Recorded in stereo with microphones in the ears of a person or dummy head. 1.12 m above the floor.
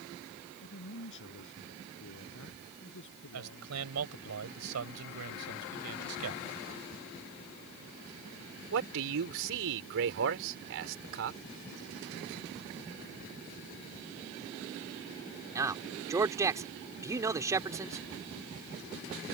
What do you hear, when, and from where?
0.6 s a man speaking: 60° left (ahead or behind)
3.3 s a man speaking: 85° right
8.7 s a man speaking: 75° right (ahead or behind)
15.6 s a man speaking: 15° right (ahead or behind)